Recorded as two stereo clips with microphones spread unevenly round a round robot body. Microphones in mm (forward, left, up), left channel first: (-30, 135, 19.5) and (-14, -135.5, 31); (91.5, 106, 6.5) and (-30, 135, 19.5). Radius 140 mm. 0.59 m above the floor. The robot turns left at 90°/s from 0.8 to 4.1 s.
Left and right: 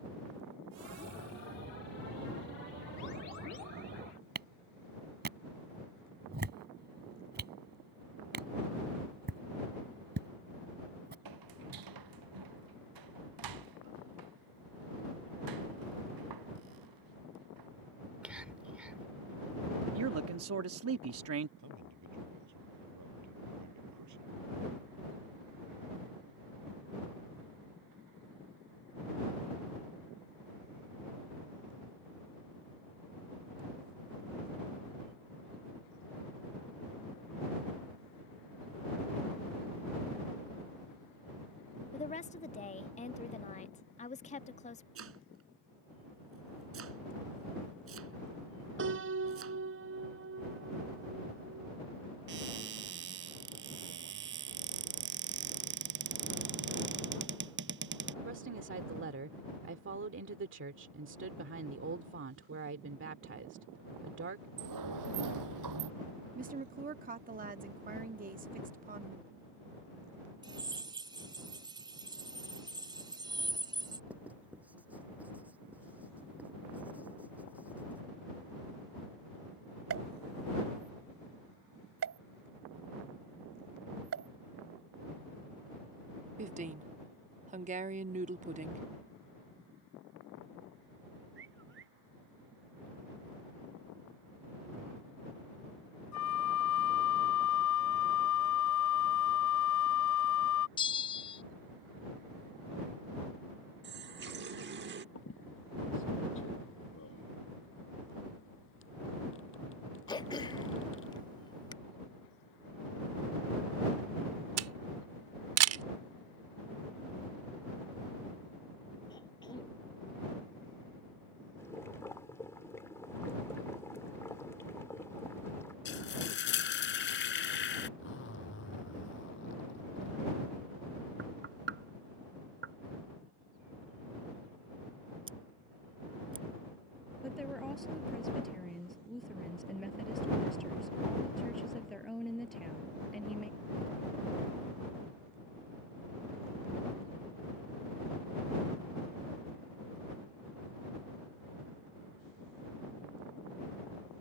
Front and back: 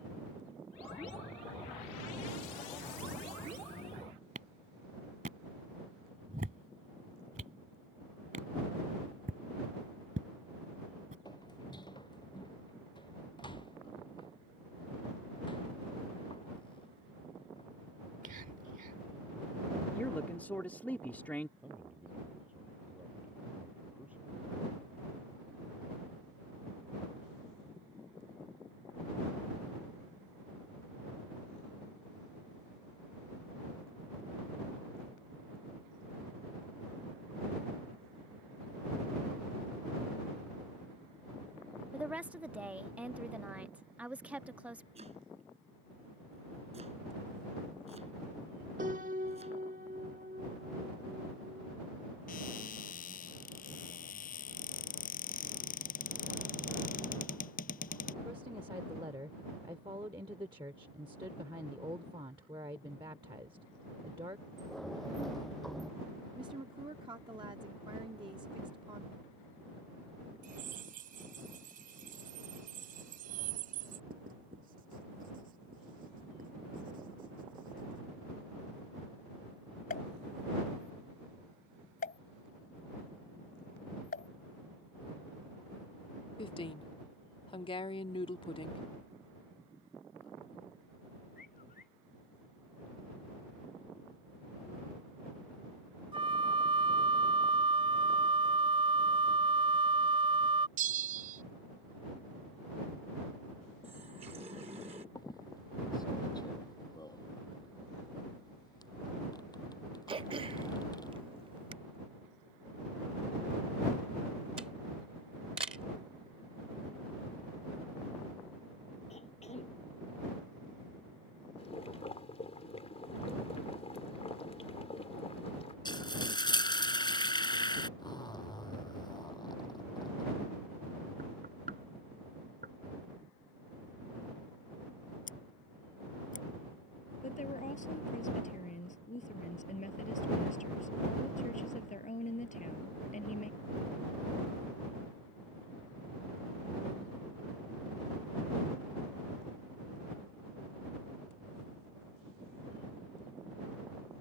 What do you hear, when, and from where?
4.3 s a clap: 140° right
11.2 s footsteps: 90° right; by 17.7 s 85° right
18.2 s whispering: 175° right
19.9 s a man speaking: 90° right
21.6 s a man speaking: 110° right
41.9 s a woman speaking: 85° left
45.0 s chopping: 125° right
48.8 s a piano: 135° right
52.3 s a cupboard door: 35° right
58.2 s a woman speaking: 125° right
64.6 s a sliding door: 105° right
66.3 s a woman speaking: 140° right
70.4 s a drill: 160° right
74.1 s writing: 170° right
79.9 s a pop: 40° right
86.4 s a woman speaking: 30° right
91.3 s a bird: 35° right
96.1 s a flute: 120° left
100.8 s a bell: 165° left
103.8 s a running tap: 135° right
105.2 s a squeak: 45° left
110.1 s throat clearing: 155° left
114.6 s a camera shutter: 125° right
119.1 s a cough: 15° left
121.6 s boiling: 15° left
125.8 s frying: 40° left
128.0 s a zipper: 40° left
131.2 s knocking: 135° right
135.3 s scissors: 15° right
137.2 s a woman speaking: 5° left